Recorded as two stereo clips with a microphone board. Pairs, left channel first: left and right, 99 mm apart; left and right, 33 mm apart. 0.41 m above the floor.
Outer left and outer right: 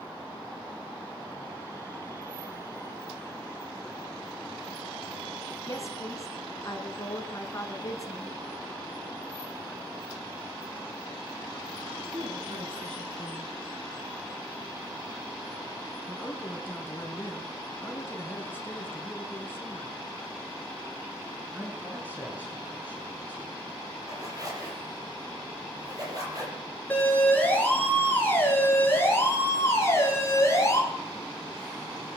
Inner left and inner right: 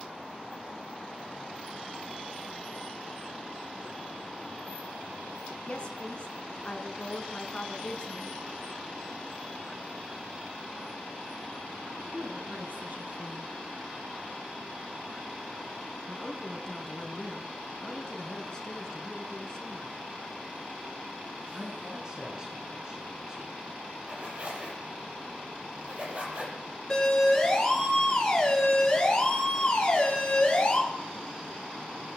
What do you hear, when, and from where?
5.7 s a woman speaking: 35° left (ahead or behind), 3.5 m
12.1 s a woman speaking: 60° right (ahead or behind), 4.5 m
16.1 s a man speaking: 20° left (ahead or behind), 4 m
21.6 s a man speaking: 20° right (ahead or behind), 6 m
24.1 s a zipper: 40° right (ahead or behind), 8.5 m
26.9 s a siren: 15° left (ahead or behind), 7 m; by 30.8 s 30° left (ahead or behind), 6 m